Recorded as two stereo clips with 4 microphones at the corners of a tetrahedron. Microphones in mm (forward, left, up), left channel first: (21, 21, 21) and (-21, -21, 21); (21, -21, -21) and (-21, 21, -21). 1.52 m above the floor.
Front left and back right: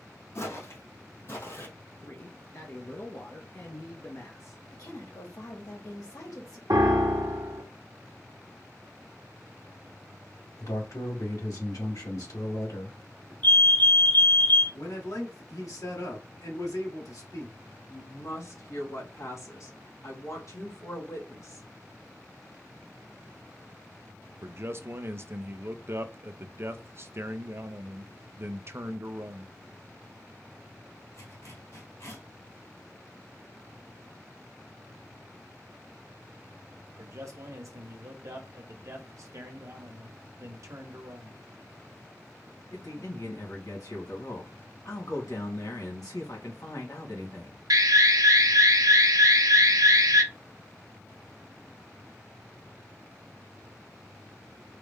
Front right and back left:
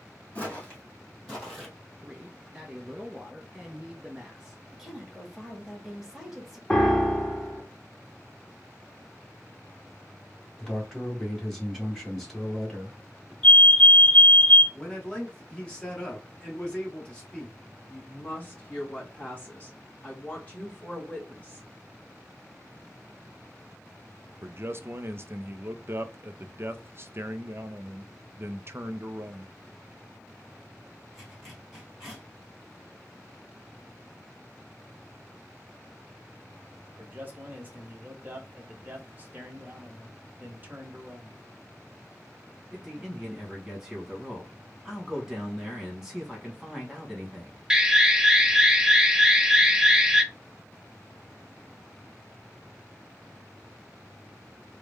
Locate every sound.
0.3 s footsteps: 20° left, 3 m; by 1.7 s 40° left, 2 m
2.0 s a man speaking: 60° left, 0.7 m
4.7 s a woman speaking: 50° left, 2 m
6.7 s a piano: 125° right, 0.9 m
10.6 s a man speaking: 40° left, 1.9 m
13.4 s a fire alarm: 15° left, 0.9 m
14.7 s a man speaking: 30° left, 1.9 m
17.9 s a woman speaking: 20° left, 2.5 m
24.4 s a man speaking: straight behind, 0.5 m
31.1 s a zipper: 40° left, 3 m
37.0 s a man speaking: 165° right, 1.2 m
42.7 s a man speaking: 50° left, 2.5 m
47.7 s an alarm: 145° right, 0.6 m